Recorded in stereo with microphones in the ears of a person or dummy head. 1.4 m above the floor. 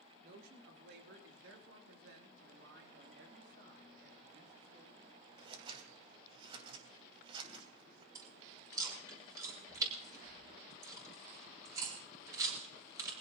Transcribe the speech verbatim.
Notion of labor is therefore presented to the mind on every side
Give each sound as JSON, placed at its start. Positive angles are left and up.
{"t": 0.2, "sound": "a man speaking", "side_deg": -60, "distance_m": 3.5}
{"t": 5.4, "sound": "scissors", "side_deg": -35, "distance_m": 3.0}
{"t": 8.2, "sound": "chewing", "side_deg": -20, "distance_m": 5.5}